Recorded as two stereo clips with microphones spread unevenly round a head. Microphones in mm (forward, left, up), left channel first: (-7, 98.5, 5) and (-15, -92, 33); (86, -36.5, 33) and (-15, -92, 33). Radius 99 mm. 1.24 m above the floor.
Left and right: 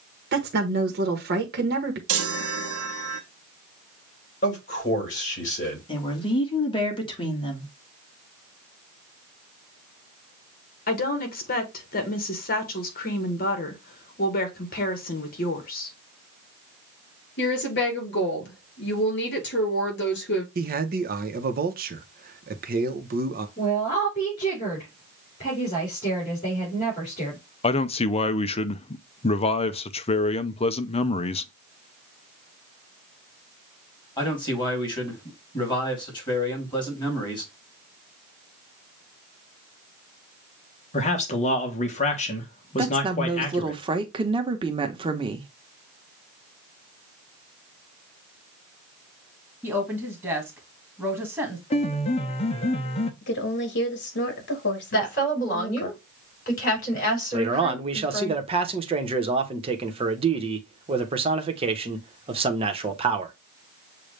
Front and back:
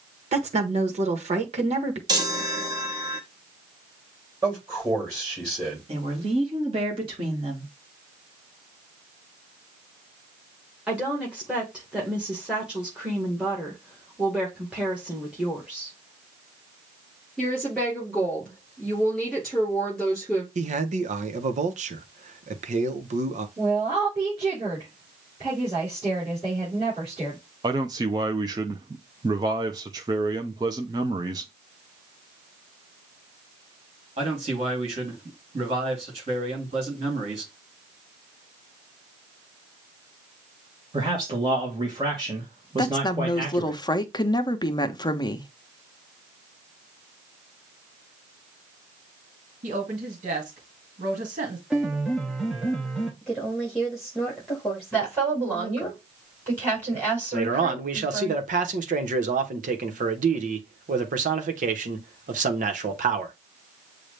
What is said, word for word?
That snub-nosed little fright could never be... Of course, she said. They were leaving the bear between them. I don't expect that Missus Satchel's cream and butter will bear comparison with yours. Here is a bag of gold. You will need it to reward those who have... He had the eye of a vulture, a pale blue eye. Well, I'll be jiggered. Peggy's eyes stared as they had never stared. I don't see why we should revive such very unpleasant memories. I don't see why we should revive such very unpleasant memories. Perhaps the law of refraction was that not quite accurate. That snub-nosed little fright could never be meant for me. He opened his desk, wrote a sentence. You could only hear the snort of the horse. That fellow belong you? The captain asked Sir Later on, we shall see that a passing stranger is often taken for a deity or the personification of some natural power.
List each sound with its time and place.
0.3 s a woman speaking: 130° right, 1.2 m
2.1 s a chime: 95° right, 1.2 m
4.4 s a man speaking: 135° left, 4.5 m
5.9 s a woman speaking: 150° left, 2.0 m
10.9 s a woman speaking: 125° left, 1.7 m
17.4 s a woman speaking: 120° left, 3.5 m
20.6 s a man speaking: 135° right, 0.9 m
23.6 s a woman speaking: 145° left, 4 m
27.6 s a man speaking: 145° left, 0.5 m
34.2 s a man speaking: 155° left, 3 m
40.9 s a man speaking: 140° left, 1.2 m
42.8 s a woman speaking: 25° right, 0.8 m
49.6 s a woman speaking: straight behind, 1.7 m
51.7 s a piano: 130° left, 0.6 m
53.2 s a woman speaking: 120° left, 1.7 m
54.9 s a woman speaking: 130° left, 5 m
57.3 s a man speaking: 155° right, 1.1 m